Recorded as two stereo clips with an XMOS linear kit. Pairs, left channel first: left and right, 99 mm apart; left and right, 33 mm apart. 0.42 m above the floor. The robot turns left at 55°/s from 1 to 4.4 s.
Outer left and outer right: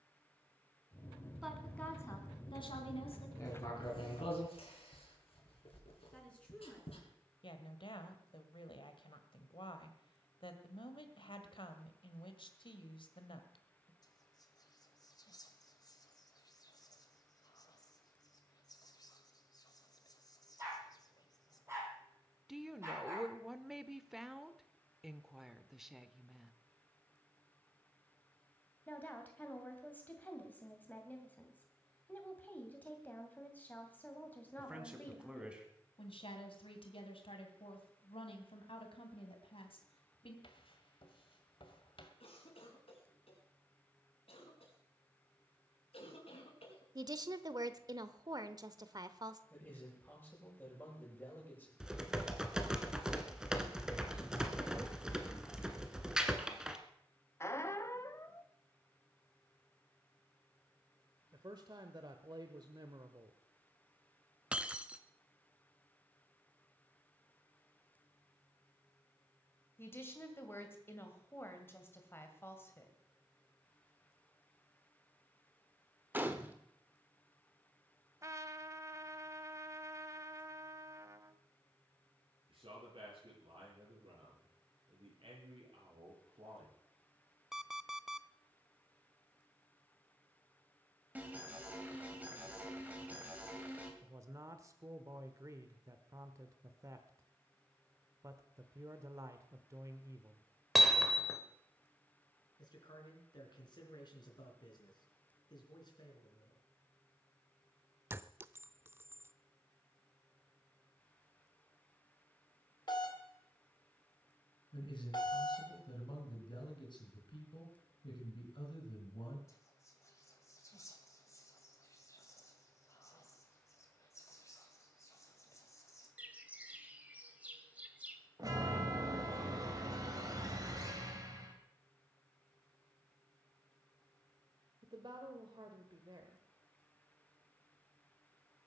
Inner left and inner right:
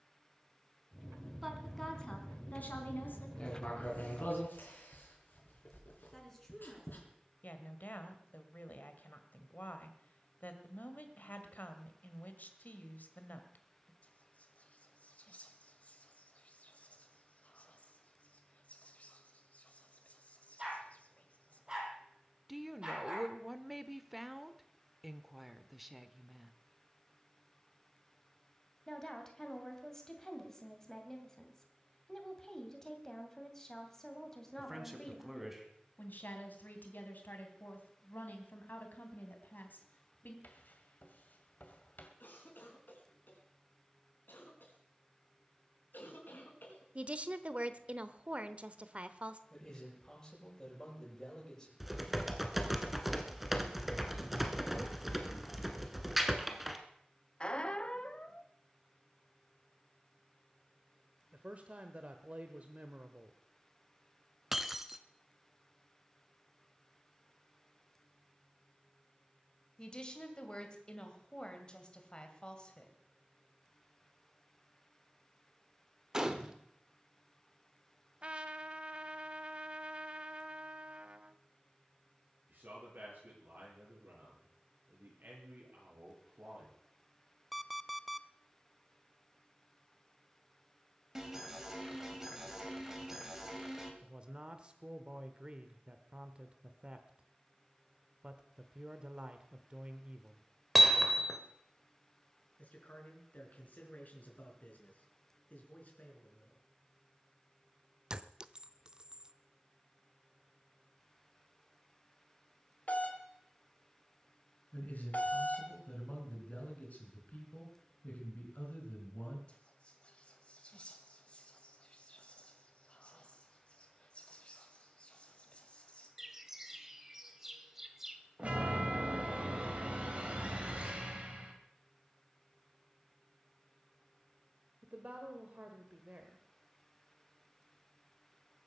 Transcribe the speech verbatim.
But with Gartha, there shall be no slipping. There's Marco opening and closing. That is true, my son. He had no doubt, though really I cannot think why, that the moment had come in which to use the nut. Do you know where one may be found? Inquired the Shaggy Man. No doubt Kenilworth was stupendous in its magnificence, and it will pay you to take down from its shelf Sir Walter's novel. Friendship would flourish. When Shadows three together started forth, running from out a company that passed. Be- The addition of the words "in a horn" justify a false. But is it possible that among the delegates The first time that I played was memorable. The addition of the words "in a horn" justify a falsehood. He saw the basket lying on the ground and the angry owl clawing it. It was not schoolboy greed that prompted the theft, but the pure delight of doing evil. Mister Cargan, there are considerations above business. His voice failed a little. But is it possible that among the delegates of the people there can be other than one? But the battle will hardly be there.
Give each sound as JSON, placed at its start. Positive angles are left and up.
{"t": 1.4, "sound": "a woman speaking", "azimuth_deg": -175, "distance_m": 3.0}
{"t": 3.4, "sound": "writing", "side_deg": 35, "distance_m": 4.0}
{"t": 6.1, "sound": "a woman speaking", "side_deg": 15, "distance_m": 5.0}
{"t": 7.4, "sound": "a woman speaking", "side_deg": 60, "distance_m": 1.9}
{"t": 14.0, "sound": "whispering", "side_deg": 40, "distance_m": 2.0}
{"t": 20.6, "sound": "a dog barking", "side_deg": -25, "distance_m": 5.0}
{"t": 22.5, "sound": "a woman speaking", "side_deg": -5, "distance_m": 1.0}
{"t": 28.9, "sound": "a woman speaking", "side_deg": 20, "distance_m": 2.0}
{"t": 34.6, "sound": "a man speaking", "side_deg": -10, "distance_m": 3.0}
{"t": 36.0, "sound": "a woman speaking", "side_deg": 65, "distance_m": 3.0}
{"t": 40.4, "sound": "writing", "side_deg": 60, "distance_m": 2.0}
{"t": 42.2, "sound": "a cough", "side_deg": 75, "distance_m": 5.0}
{"t": 47.0, "sound": "a woman speaking", "side_deg": -40, "distance_m": 0.9}
{"t": 49.5, "sound": "a man speaking", "side_deg": 15, "distance_m": 7.5}
{"t": 51.8, "sound": "typing on a keyboard", "side_deg": -10, "distance_m": 1.5}
{"t": 57.4, "sound": "a squeak", "side_deg": 30, "distance_m": 0.7}
{"t": 61.3, "sound": "a man speaking", "side_deg": -45, "distance_m": 1.2}
{"t": 64.5, "sound": "breaking glass", "side_deg": -10, "distance_m": 1.0}
{"t": 69.8, "sound": "a woman speaking", "side_deg": 25, "distance_m": 2.5}
{"t": 76.1, "sound": "a gunshot", "side_deg": -20, "distance_m": 1.2}
{"t": 78.2, "sound": "a trumpet", "side_deg": -30, "distance_m": 0.8}
{"t": 82.5, "sound": "a man speaking", "side_deg": -65, "distance_m": 8.0}
{"t": 87.5, "sound": "an alarm clock", "side_deg": -5, "distance_m": 0.5}
{"t": 91.2, "sound": "an alarm", "side_deg": -15, "distance_m": 2.5}
{"t": 94.0, "sound": "a man speaking", "side_deg": -35, "distance_m": 1.1}
{"t": 100.8, "sound": "hammering", "side_deg": 0, "distance_m": 1.3}
{"t": 102.6, "sound": "a man speaking", "side_deg": 50, "distance_m": 4.5}
{"t": 108.1, "sound": "a clink", "side_deg": -25, "distance_m": 0.5}
{"t": 112.9, "sound": "a doorbell", "side_deg": 50, "distance_m": 2.5}
{"t": 114.7, "sound": "a man speaking", "side_deg": 55, "distance_m": 4.0}
{"t": 119.5, "sound": "whispering", "side_deg": 30, "distance_m": 2.0}
{"t": 126.2, "sound": "a bird", "side_deg": -15, "distance_m": 1.2}
{"t": 128.4, "sound": "a chime", "side_deg": -40, "distance_m": 2.5}
{"t": 134.8, "sound": "a woman speaking", "side_deg": -50, "distance_m": 1.6}